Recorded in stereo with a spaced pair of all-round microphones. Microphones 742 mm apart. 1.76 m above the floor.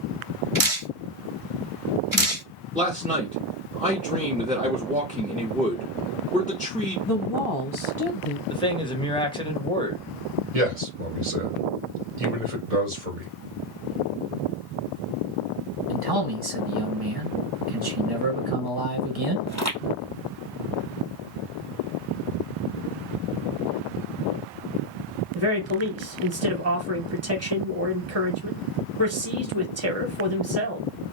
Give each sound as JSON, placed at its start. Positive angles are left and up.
{"t": 0.6, "sound": "dripping", "side_deg": -25, "distance_m": 0.9}
{"t": 2.8, "sound": "a man speaking", "side_deg": -5, "distance_m": 0.6}
{"t": 7.0, "sound": "a woman speaking", "side_deg": 30, "distance_m": 0.8}
{"t": 8.5, "sound": "a man speaking", "side_deg": 5, "distance_m": 0.7}
{"t": 10.5, "sound": "a man speaking", "side_deg": -55, "distance_m": 1.3}
{"t": 15.9, "sound": "a man speaking", "side_deg": -30, "distance_m": 1.3}
{"t": 19.5, "sound": "footsteps", "side_deg": 20, "distance_m": 1.9}
{"t": 25.4, "sound": "a man speaking", "side_deg": -20, "distance_m": 1.1}